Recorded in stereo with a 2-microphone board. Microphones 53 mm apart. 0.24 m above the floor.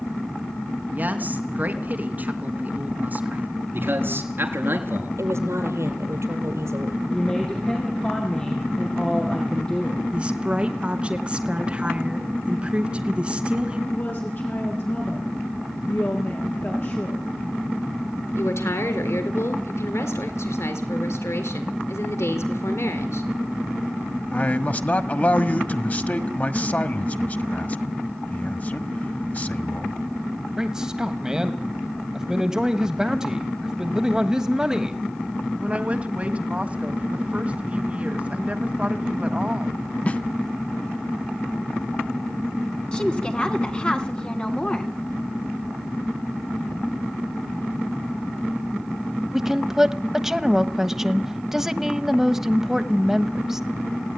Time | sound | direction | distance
0.9 | a woman speaking | 35° right (ahead or behind) | 3 m
3.7 | a man speaking | 50° right (ahead or behind) | 4.5 m
5.2 | a woman speaking | 70° right (ahead or behind) | 5 m
7.1 | a woman speaking | 15° left (ahead or behind) | 4.5 m
10.1 | a woman speaking | 25° right (ahead or behind) | 3 m
13.9 | a woman speaking | 45° left (ahead or behind) | 5 m
18.4 | a woman speaking | 70° left (ahead or behind) | 4 m
24.3 | a man speaking | 30° left (ahead or behind) | 1.3 m
30.6 | a man speaking | 15° right (ahead or behind) | 1.2 m
35.6 | a woman speaking | 30° right (ahead or behind) | 1.4 m
40.1 | a snare drum | 25° left (ahead or behind) | 1.1 m
42.9 | a woman speaking | 20° left (ahead or behind) | 2.5 m
49.3 | a woman speaking | 10° right (ahead or behind) | 1.1 m